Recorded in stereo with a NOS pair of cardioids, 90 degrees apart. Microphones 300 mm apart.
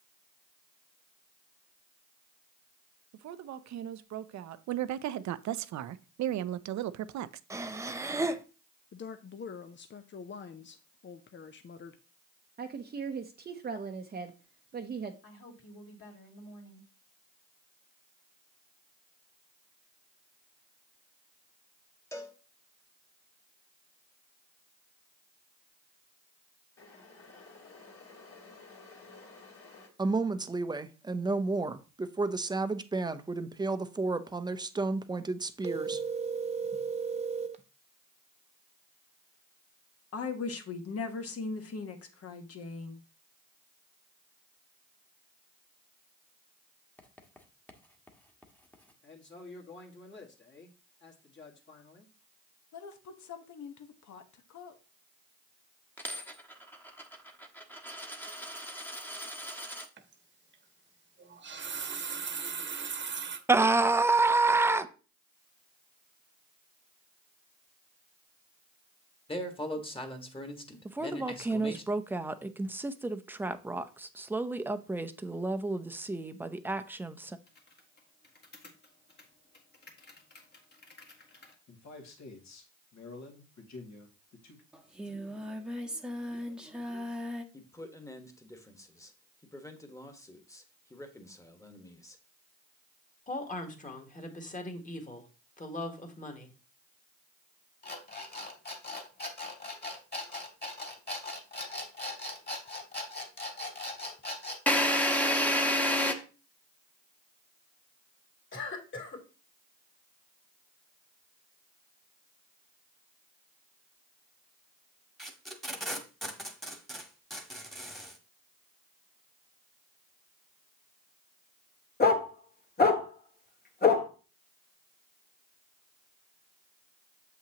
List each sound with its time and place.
3.1 s a woman speaking: 65° right, 0.7 m
4.7 s a woman speaking: 65° right, 0.6 m
7.5 s breathing: 10° right, 0.6 m
8.9 s a woman speaking: 40° left, 0.6 m
12.6 s a woman speaking: 35° right, 0.8 m
15.2 s a woman speaking: 45° left, 2.5 m
22.1 s a cowbell: 10° left, 1.1 m
26.8 s boiling: 45° left, 2.5 m
30.0 s a woman speaking: 15° right, 0.7 m
35.6 s a phone ringing: 20° right, 0.7 m
40.1 s a woman speaking: 50° left, 1.4 m
47.0 s writing: 5° left, 1.2 m
49.0 s a man speaking: 40° left, 1.8 m
52.7 s a woman speaking: 70° left, 1.1 m
56.0 s a dropped coin: 5° left, 1.2 m
60.0 s a running tap: 40° right, 1.2 m
63.5 s a scream: 10° right, 0.6 m
69.3 s a man speaking: 15° left, 1.6 m
70.8 s a woman speaking: 5° right, 0.7 m
77.5 s typing on a keyboard: 35° left, 1.7 m
81.7 s a man speaking: 65° left, 2 m
84.7 s singing: 5° right, 1.0 m
87.5 s a man speaking: 10° left, 1.4 m
93.3 s a woman speaking: 25° left, 1.9 m
97.8 s an alarm clock: 35° left, 3 m
104.7 s a drill: 5° left, 1.2 m
108.5 s a cough: 40° left, 2.5 m
115.2 s tape being pulled: straight ahead, 1.5 m
122.0 s a dog barking: 35° left, 1.4 m